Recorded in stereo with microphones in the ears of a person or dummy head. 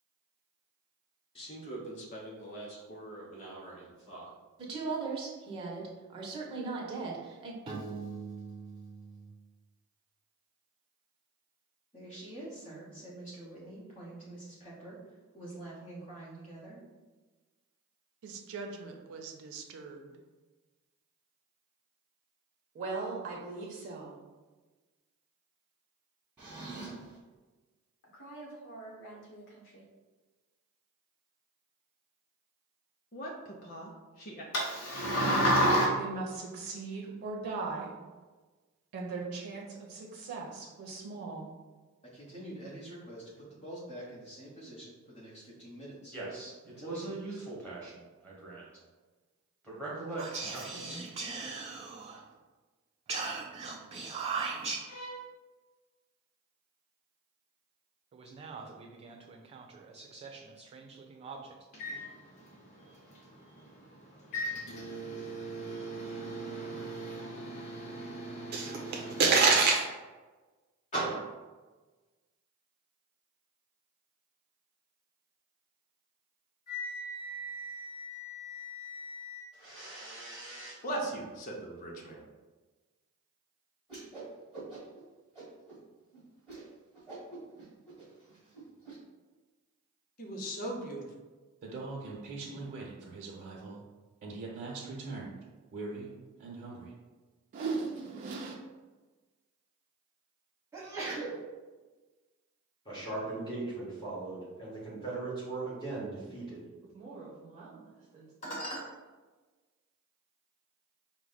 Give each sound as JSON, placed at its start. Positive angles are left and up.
{"t": 1.4, "sound": "a man speaking", "side_deg": 30, "distance_m": 1.0}
{"t": 4.6, "sound": "a woman speaking", "side_deg": -30, "distance_m": 1.0}
{"t": 7.7, "sound": "a piano", "side_deg": -25, "distance_m": 0.7}
{"t": 11.9, "sound": "a woman speaking", "side_deg": 35, "distance_m": 1.5}
{"t": 18.2, "sound": "a woman speaking", "side_deg": -80, "distance_m": 0.7}
{"t": 22.8, "sound": "a woman speaking", "side_deg": -45, "distance_m": 0.9}
{"t": 26.4, "sound": "a drawer", "side_deg": -10, "distance_m": 1.5}
{"t": 28.0, "sound": "a woman speaking", "side_deg": 65, "distance_m": 1.1}
{"t": 33.1, "sound": "a woman speaking", "side_deg": 45, "distance_m": 0.5}
{"t": 34.5, "sound": "a sliding door", "side_deg": 60, "distance_m": 0.9}
{"t": 36.0, "sound": "a woman speaking", "side_deg": -50, "distance_m": 0.7}
{"t": 42.0, "sound": "a man speaking", "side_deg": 35, "distance_m": 1.3}
{"t": 46.1, "sound": "a man speaking", "side_deg": 5, "distance_m": 1.4}
{"t": 50.2, "sound": "whispering", "side_deg": -35, "distance_m": 0.8}
{"t": 54.9, "sound": "a violin", "side_deg": 35, "distance_m": 0.6}
{"t": 58.1, "sound": "a man speaking", "side_deg": -35, "distance_m": 0.6}
{"t": 61.7, "sound": "a microwave", "side_deg": 35, "distance_m": 0.6}
{"t": 68.5, "sound": "a pop", "side_deg": -50, "distance_m": 0.6}
{"t": 70.9, "sound": "a door slam", "side_deg": 35, "distance_m": 1.9}
{"t": 76.7, "sound": "a flute", "side_deg": 45, "distance_m": 2.0}
{"t": 79.5, "sound": "a blender", "side_deg": -5, "distance_m": 1.3}
{"t": 80.8, "sound": "a man speaking", "side_deg": 45, "distance_m": 0.9}
{"t": 83.9, "sound": "a whoosh", "side_deg": 5, "distance_m": 1.7}
{"t": 90.2, "sound": "a woman speaking", "side_deg": 45, "distance_m": 0.9}
{"t": 91.6, "sound": "a man speaking", "side_deg": -45, "distance_m": 1.0}
{"t": 97.5, "sound": "a whoosh", "side_deg": -50, "distance_m": 0.7}
{"t": 100.7, "sound": "a sneeze", "side_deg": -15, "distance_m": 1.1}
{"t": 102.8, "sound": "a man speaking", "side_deg": 25, "distance_m": 1.8}
{"t": 106.8, "sound": "a woman speaking", "side_deg": -15, "distance_m": 0.9}
{"t": 108.4, "sound": "dishes clattering", "side_deg": 35, "distance_m": 1.3}